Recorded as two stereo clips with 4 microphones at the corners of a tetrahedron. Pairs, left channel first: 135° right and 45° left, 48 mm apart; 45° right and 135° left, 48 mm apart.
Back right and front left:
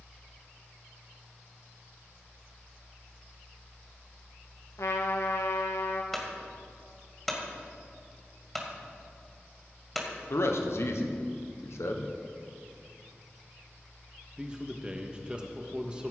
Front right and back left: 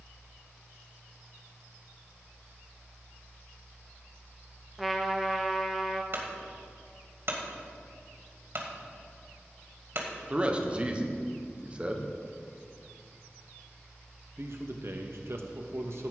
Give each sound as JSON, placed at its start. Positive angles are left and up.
{"t": 4.8, "sound": "a trumpet", "azimuth_deg": -140, "distance_m": 1.1}
{"t": 6.1, "sound": "a clunk", "azimuth_deg": 140, "distance_m": 2.0}
{"t": 10.3, "sound": "a man speaking", "azimuth_deg": -160, "distance_m": 1.2}
{"t": 14.4, "sound": "a man speaking", "azimuth_deg": 115, "distance_m": 1.3}